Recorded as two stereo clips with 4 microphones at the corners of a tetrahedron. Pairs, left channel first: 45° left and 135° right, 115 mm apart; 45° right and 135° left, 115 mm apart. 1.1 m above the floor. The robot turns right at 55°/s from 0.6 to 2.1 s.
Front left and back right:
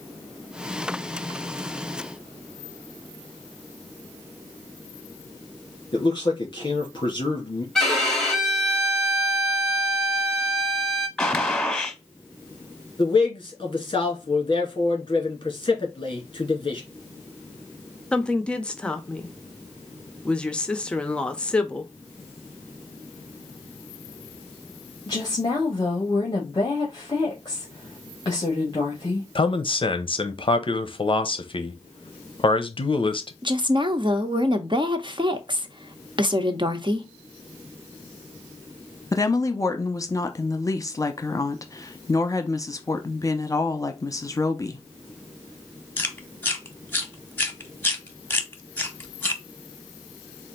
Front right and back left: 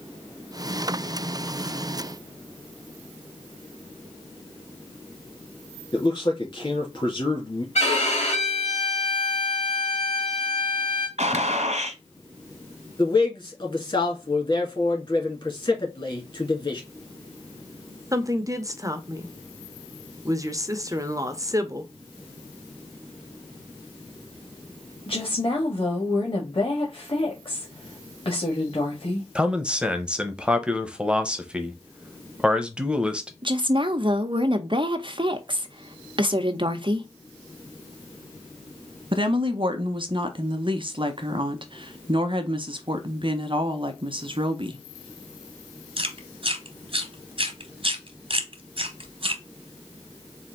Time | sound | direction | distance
5.9 | a man speaking | straight ahead | 2 m
7.8 | a violin | 40° right | 1.8 m
11.2 | a gunshot | 130° left | 1.1 m
13.0 | a man speaking | straight ahead | 2 m
18.1 | a woman speaking | 120° left | 0.7 m
25.1 | a woman speaking | 5° right | 1.5 m
29.4 | a man speaking | 55° left | 0.7 m
33.4 | a woman speaking | straight behind | 0.7 m
39.1 | a woman speaking | 105° left | 0.8 m
46.0 | chewing | 115° left | 0.9 m